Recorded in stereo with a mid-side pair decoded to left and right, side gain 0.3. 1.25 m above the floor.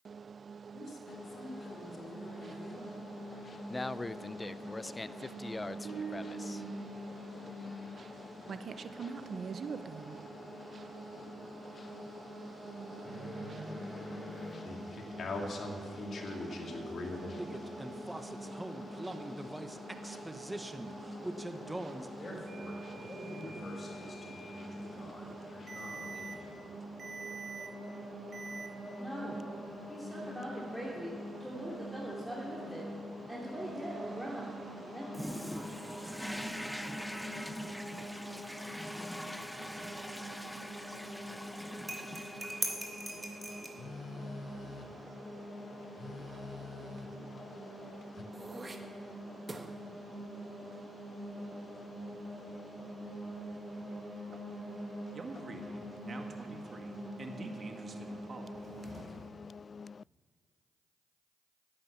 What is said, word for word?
Now Ruth and Dick were a scant fifty yards from the crevice. Why can't she come out to me as you have done? The Allison feature, which is agreeable. Bigot and Fawcett's home plumbing device exposition, which adorns. Therefore, all universities to No, he set about it bravely to lure the fellows got with it and lay dead on the ground.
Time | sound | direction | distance
0.7 | a woman speaking | 60° left | 3.5 m
3.7 | a man speaking | 25° left | 0.5 m
5.8 | a guitar | 65° right | 3.5 m
8.5 | a woman speaking | 65° right | 0.8 m
13.1 | a microwave | 25° left | 4.5 m
14.7 | a man speaking | 65° left | 2.5 m
17.4 | a man speaking | 15° right | 1.2 m
22.2 | a man speaking | 35° left | 5.5 m
25.7 | a ringtone | 55° right | 2 m
29.0 | a woman speaking | straight ahead | 3.5 m
35.1 | a toilet flushing | 5° left | 0.6 m
41.9 | cutlery clinking | 15° right | 3 m
43.8 | a phone buzzing | 60° left | 1.1 m
48.3 | throat clearing | 35° right | 1.6 m
55.1 | a man speaking | 50° right | 1.8 m
58.5 | a cupboard door | 35° left | 3.5 m